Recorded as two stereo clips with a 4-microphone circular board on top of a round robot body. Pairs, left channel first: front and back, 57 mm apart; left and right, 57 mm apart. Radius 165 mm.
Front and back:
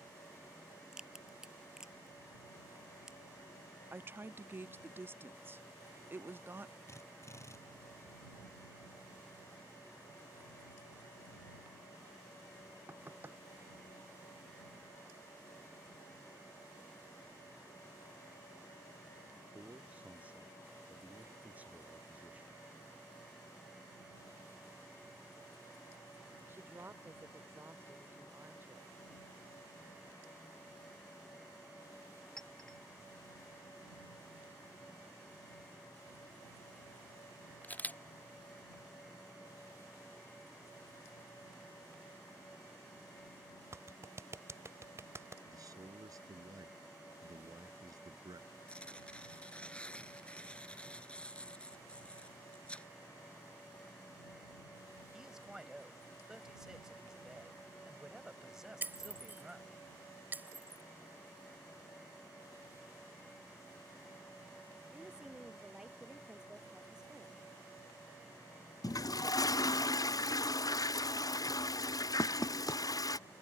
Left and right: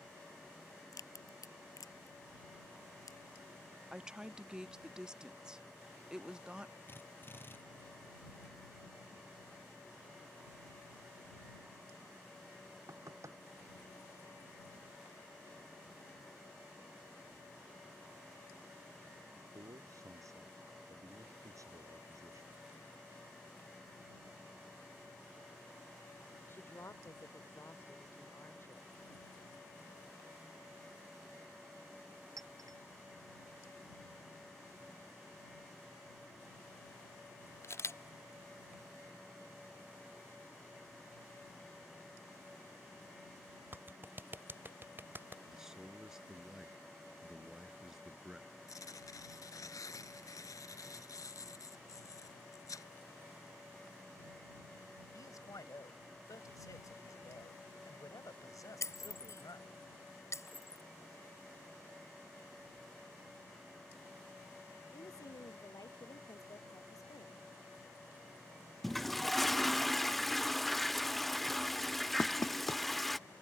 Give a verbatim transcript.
I tried to gauge the distance. It was not She dropped as if exhausted in the armchair. The soul is the light, the life is the breath. He is quite old. thirty-six of his day, and whatever preserves will be run. In the singing of the life-giving principle of his spirit.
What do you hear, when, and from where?
0.9 s a crack: 100° left
3.9 s a woman speaking: 160° right
6.9 s a drill: 40° left
12.9 s knocking: 125° right
19.5 s a man speaking: 115° right
26.5 s a woman speaking: 130° left
32.4 s a clink: 75° right
37.6 s a camera shutter: 60° left
43.7 s a clap: 140° right
45.5 s a man speaking: 170° right
48.7 s tearing paper: 70° left
55.1 s a man speaking: 100° left
58.8 s breaking glass: 120° left
64.9 s a woman speaking: 105° left
68.8 s a toilet flushing: straight ahead
72.2 s knocking: 40° left